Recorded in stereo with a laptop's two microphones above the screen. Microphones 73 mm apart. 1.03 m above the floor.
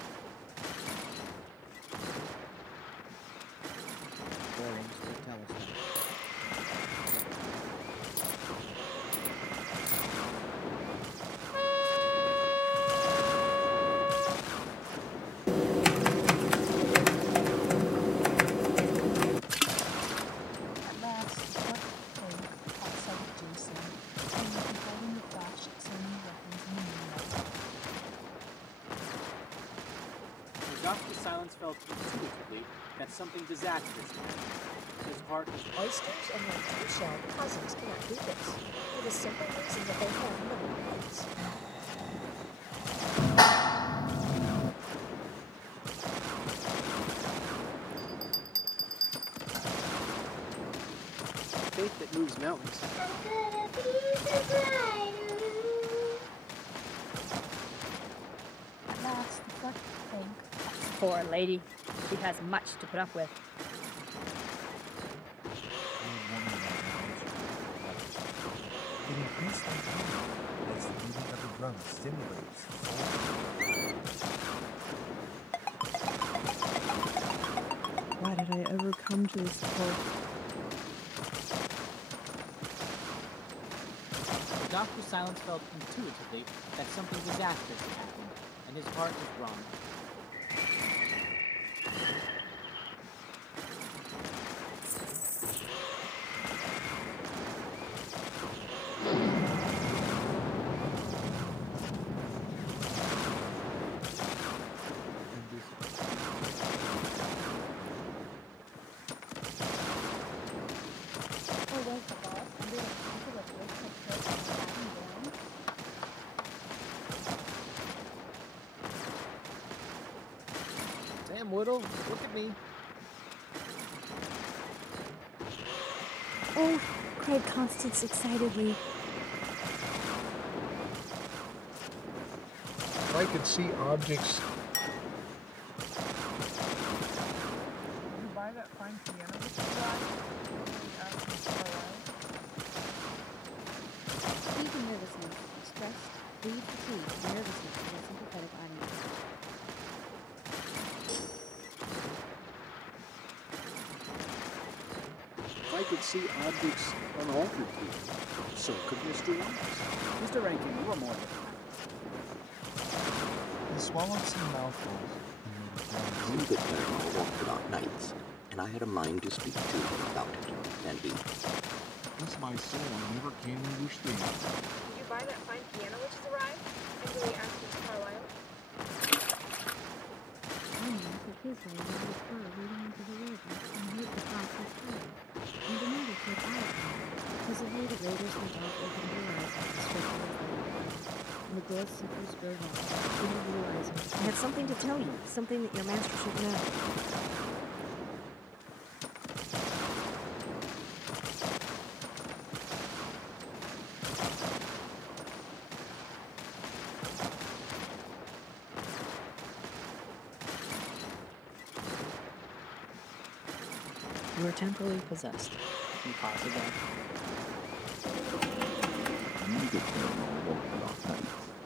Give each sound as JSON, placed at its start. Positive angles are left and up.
{"t": 4.5, "sound": "a man speaking", "side_deg": 85}
{"t": 6.0, "sound": "a dropped coin", "side_deg": 70}
{"t": 11.5, "sound": "a trumpet", "side_deg": -25}
{"t": 15.5, "sound": "typing on a keyboard", "side_deg": -5}
{"t": 19.5, "sound": "a splash", "side_deg": -5}
{"t": 20.9, "sound": "a woman speaking", "side_deg": 75}
{"t": 27.3, "sound": "a thud", "side_deg": -70}
{"t": 30.7, "sound": "a man speaking", "side_deg": 45}
{"t": 35.8, "sound": "a woman speaking", "side_deg": 50}
{"t": 41.4, "sound": "snoring", "side_deg": -5}
{"t": 43.2, "sound": "a clap", "side_deg": 65}
{"t": 48.0, "sound": "a bell", "side_deg": -55}
{"t": 51.6, "sound": "a man speaking", "side_deg": -10}
{"t": 53.0, "sound": "singing", "side_deg": 15}
{"t": 58.9, "sound": "a woman speaking", "side_deg": 70}
{"t": 61.0, "sound": "a woman speaking", "side_deg": -20}
{"t": 66.0, "sound": "a man speaking", "side_deg": 30}
{"t": 69.1, "sound": "a man speaking", "side_deg": 35}
{"t": 73.6, "sound": "a squeak", "side_deg": -15}
{"t": 75.5, "sound": "a ringtone", "side_deg": 30}
{"t": 78.2, "sound": "a woman speaking", "side_deg": 25}
{"t": 84.6, "sound": "a man speaking", "side_deg": 60}
{"t": 90.3, "sound": "a bird", "side_deg": 80}
{"t": 94.8, "sound": "keys jangling", "side_deg": -35}
{"t": 99.0, "sound": "an explosion", "side_deg": 65}
{"t": 105.3, "sound": "a man speaking", "side_deg": 0}
{"t": 111.7, "sound": "a woman speaking", "side_deg": 45}
{"t": 115.7, "sound": "knocking", "side_deg": 65}
{"t": 121.3, "sound": "a man speaking", "side_deg": -60}
{"t": 126.5, "sound": "a woman speaking", "side_deg": -35}
{"t": 133.0, "sound": "a man speaking", "side_deg": -15}
{"t": 134.7, "sound": "a clink", "side_deg": 40}
{"t": 138.1, "sound": "a woman speaking", "side_deg": -20}
{"t": 144.6, "sound": "a woman speaking", "side_deg": 60}
{"t": 151.1, "sound": "a chime", "side_deg": 90}
{"t": 155.6, "sound": "a man speaking", "side_deg": -60}
{"t": 160.2, "sound": "a man speaking", "side_deg": -50}
{"t": 163.7, "sound": "a man speaking", "side_deg": 60}
{"t": 166.2, "sound": "a man speaking", "side_deg": 10}
{"t": 172.2, "sound": "a man speaking", "side_deg": -5}
{"t": 174.9, "sound": "a woman speaking", "side_deg": 15}
{"t": 179.0, "sound": "a splash", "side_deg": 20}
{"t": 180.8, "sound": "a woman speaking", "side_deg": 10}
{"t": 187.5, "sound": "a woman speaking", "side_deg": 65}
{"t": 194.2, "sound": "a woman speaking", "side_deg": -30}
{"t": 214.4, "sound": "a man speaking", "side_deg": 0}
{"t": 218.1, "sound": "typing on a keyboard", "side_deg": 10}
{"t": 219.4, "sound": "a man speaking", "side_deg": -45}